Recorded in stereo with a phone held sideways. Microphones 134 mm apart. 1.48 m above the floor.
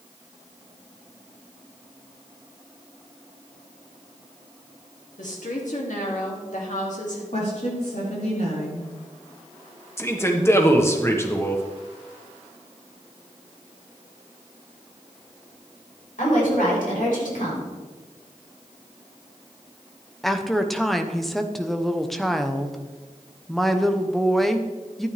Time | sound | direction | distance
5.2 | a woman speaking | 70° left (ahead or behind) | 2.5 m
7.3 | a woman speaking | 60° left (ahead or behind) | 4 m
10.0 | a man speaking | 20° left (ahead or behind) | 1.5 m
16.2 | a woman speaking | 80° left | 4.5 m
20.2 | a woman speaking | centre (ahead or behind) | 0.8 m